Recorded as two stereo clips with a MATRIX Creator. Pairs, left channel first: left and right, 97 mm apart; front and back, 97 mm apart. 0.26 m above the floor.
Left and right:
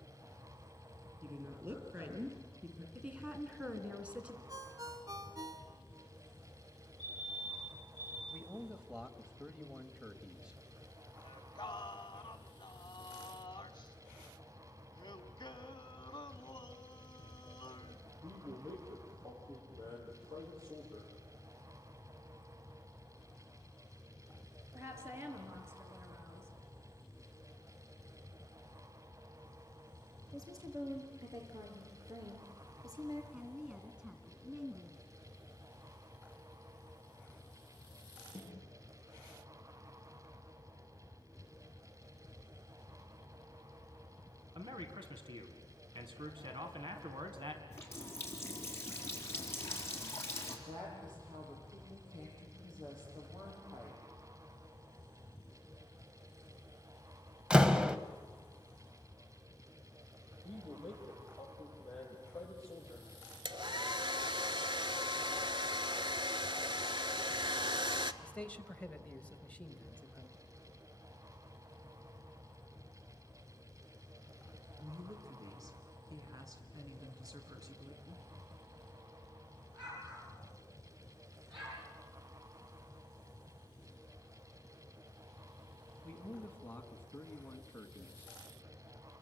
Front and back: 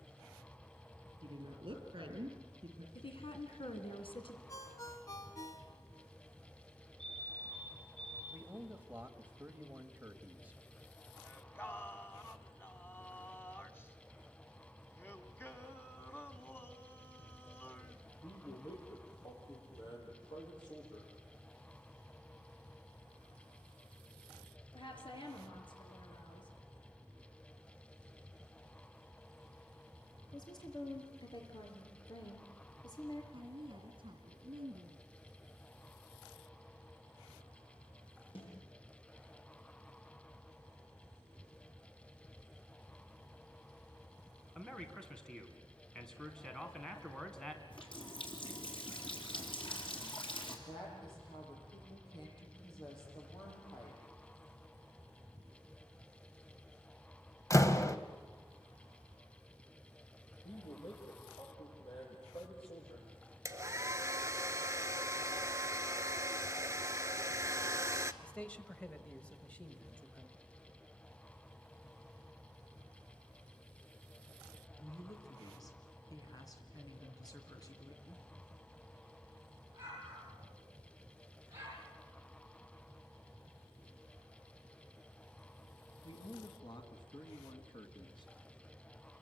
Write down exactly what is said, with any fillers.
You do not look frightened. If he hadn't heard there was such a... We owned a flock of thirty-one turkeys. God of dogs, you God of Lord. He delivered of his command and private soldier. Perhaps I am a monster when aroused. Was Mister Boone, I beg pardon, Drake, was he there finally at a time in England? A Merry Christmas to you. And Scrooge said often afterwards that... That is how the people came to possess the word pipe. He will make it up with command and private soldier. The state should prohibit the use of machine guns in hunting. When you look at these, he asked if any of them can serve as you believe them. We owned a flock of thirty-one turkeys.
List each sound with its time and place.
1.2 s a woman speaking: 150° right, 4.5 m
3.0 s a woman speaking: 10° right, 2.5 m
4.5 s a ringtone: 45° right, 1.6 m
7.0 s a fire alarm: 75° right, 7.5 m
8.3 s a man speaking: 150° right, 1.3 m
11.2 s singing: 65° left, 1.5 m
18.2 s a man speaking: 40° right, 7 m
24.7 s a woman speaking: 30° right, 4.5 m
30.3 s a woman speaking: 40° right, 4.5 m
33.3 s a woman speaking: 170° right, 2 m
38.4 s a snare drum: 20° right, 7 m
44.5 s a man speaking: 80° right, 2.5 m
47.7 s a running tap: 30° left, 4 m
50.7 s a woman speaking: 35° right, 7.5 m
57.5 s a door slam: 15° right, 1.2 m
60.4 s a man speaking: 5° left, 8.5 m
63.5 s a hair dryer: 120° right, 0.8 m
68.2 s a man speaking: 50° left, 1.0 m
74.8 s a woman speaking: 45° right, 3.5 m
79.7 s an explosion: 120° right, 8.5 m
86.0 s a man speaking: 25° left, 2.5 m